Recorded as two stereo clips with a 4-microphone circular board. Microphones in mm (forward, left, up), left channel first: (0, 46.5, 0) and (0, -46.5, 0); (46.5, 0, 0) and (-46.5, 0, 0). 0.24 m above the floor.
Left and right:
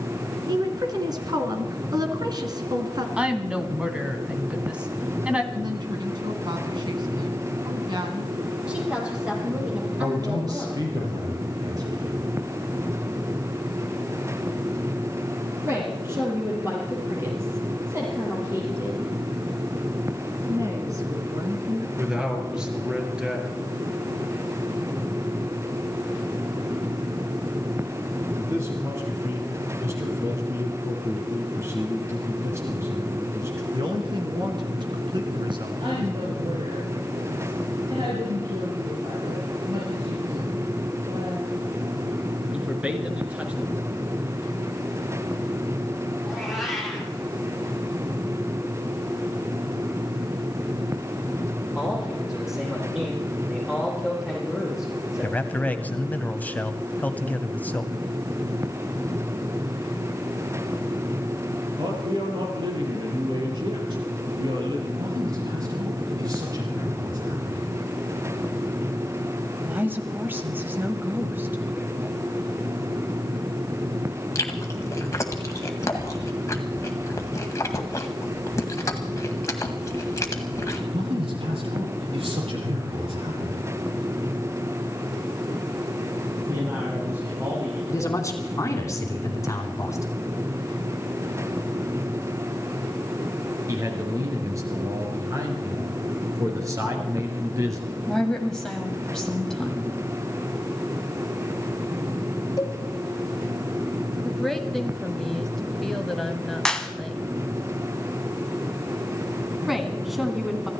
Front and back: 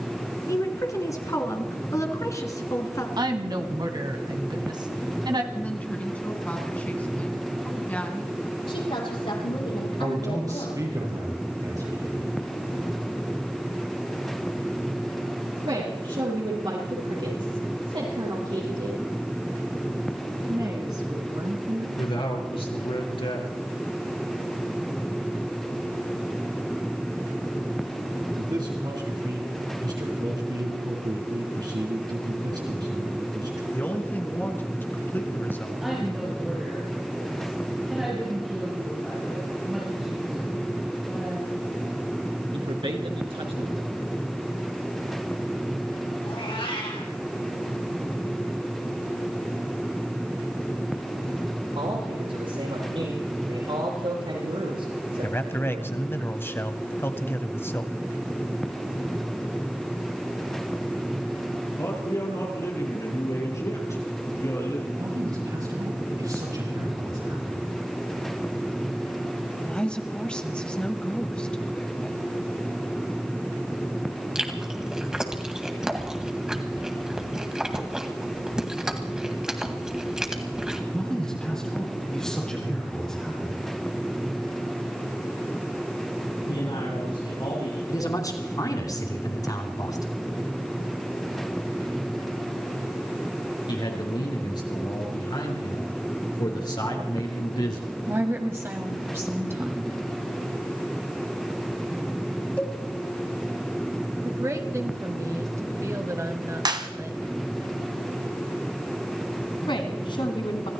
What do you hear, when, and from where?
0.5 s a woman speaking: 50° right, 2.5 m
3.2 s a woman speaking: 165° right, 1.9 m
5.5 s a woman speaking: 70° right, 2.5 m
8.7 s a woman speaking: 10° right, 7 m
10.0 s a man speaking: 135° right, 6 m
15.7 s a woman speaking: 150° right, 6 m
20.5 s a woman speaking: 140° right, 3.5 m
22.0 s a man speaking: 10° right, 4 m
28.4 s a man speaking: 145° right, 3.5 m
33.7 s a man speaking: 65° right, 3.5 m
35.8 s a woman speaking: 95° right, 6 m
42.5 s a man speaking: 165° right, 3 m
46.2 s a cat meowing: straight ahead, 6 m
51.8 s a man speaking: 175° right, 8.5 m
55.2 s a man speaking: 35° left, 1.1 m
61.8 s a man speaking: 55° right, 6.5 m
65.0 s a man speaking: 135° right, 9.5 m
69.6 s a woman speaking: 60° right, 1.5 m
74.3 s chewing: 105° left, 1.7 m
80.9 s a man speaking: 85° right, 7 m
86.4 s a man speaking: 35° right, 7 m
87.9 s a man speaking: 40° left, 2.5 m
93.7 s a man speaking: 35° right, 3.5 m
98.1 s a woman speaking: 165° left, 1.5 m
102.6 s a cowbell: 70° left, 2.0 m
104.2 s a woman speaking: 175° left, 1.7 m
106.7 s a clap: 170° left, 1.5 m
109.7 s a woman speaking: straight ahead, 1.9 m